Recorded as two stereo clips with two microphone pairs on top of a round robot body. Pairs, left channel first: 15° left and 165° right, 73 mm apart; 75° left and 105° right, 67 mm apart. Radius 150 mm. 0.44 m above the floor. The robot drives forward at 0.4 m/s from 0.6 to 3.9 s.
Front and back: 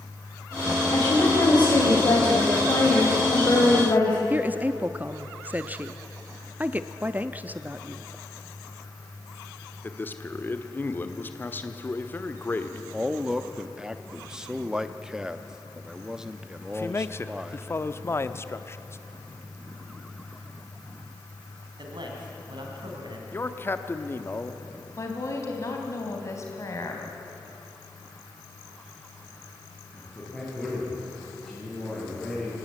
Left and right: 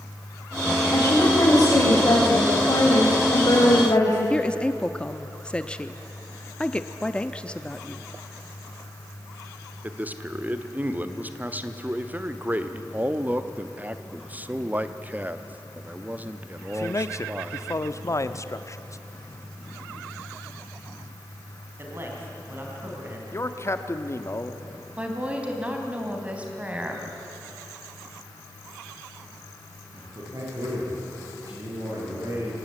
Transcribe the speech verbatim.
Here is April come, said she. I get quite anxious about you. At this period, England was passing through a very great... All looked and acted so like Cat that I wasn't at all surprised. If he makes it, he follows my instructions. At length, when October... You're Captain Nemo. My boy did not know of this prayer.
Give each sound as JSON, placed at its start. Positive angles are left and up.
{"t": 0.9, "sound": "a woman speaking", "azimuth_deg": 35, "distance_m": 4.5}
{"t": 4.3, "sound": "a woman speaking", "azimuth_deg": 150, "distance_m": 0.9}
{"t": 9.8, "sound": "a man speaking", "azimuth_deg": -45, "distance_m": 1.5}
{"t": 12.9, "sound": "a man speaking", "azimuth_deg": -100, "distance_m": 1.1}
{"t": 16.7, "sound": "a man speaking", "azimuth_deg": 60, "distance_m": 1.1}
{"t": 21.8, "sound": "a man speaking", "azimuth_deg": -160, "distance_m": 4.0}
{"t": 23.3, "sound": "a man speaking", "azimuth_deg": 60, "distance_m": 1.5}
{"t": 25.0, "sound": "a woman speaking", "azimuth_deg": -35, "distance_m": 3.5}
{"t": 29.9, "sound": "a man speaking", "azimuth_deg": -70, "distance_m": 9.0}